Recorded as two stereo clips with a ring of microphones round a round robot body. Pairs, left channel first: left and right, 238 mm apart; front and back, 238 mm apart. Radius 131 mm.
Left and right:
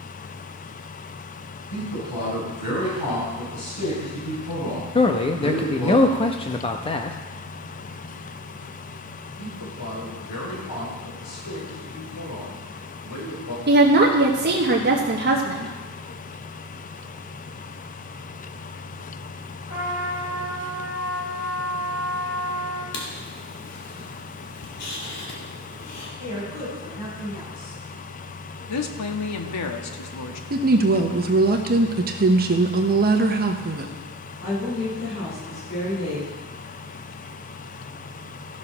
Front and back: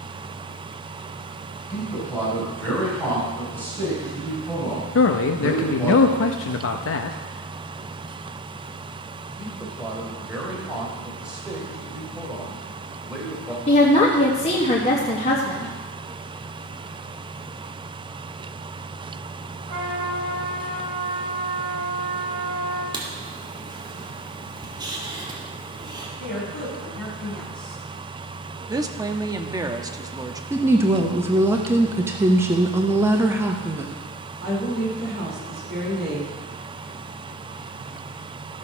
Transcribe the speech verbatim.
People thought it very hot that the stage would be put on. Surely, there can be no question about that. People thought it very hot that the stage would be put on. He had not yet seen her destined husband. They are good for nothing else. This plainly embarrassed his lordship. Sydney dwelt with reluctant attention on the latter half of it. I will leave the house this very day.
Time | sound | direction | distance
1.7 | a man speaking | 100° left | 6 m
5.0 | a man speaking | 25° left | 0.7 m
9.4 | a man speaking | 95° left | 4 m
13.7 | a woman speaking | 60° right | 1.2 m
19.7 | a trumpet | 130° left | 4 m
22.9 | writing | 110° left | 2 m
26.2 | a woman speaking | 85° left | 6 m
28.7 | a woman speaking | 105° left | 1.2 m
30.5 | a woman speaking | 105° right | 1.1 m
34.4 | a woman speaking | 135° left | 7 m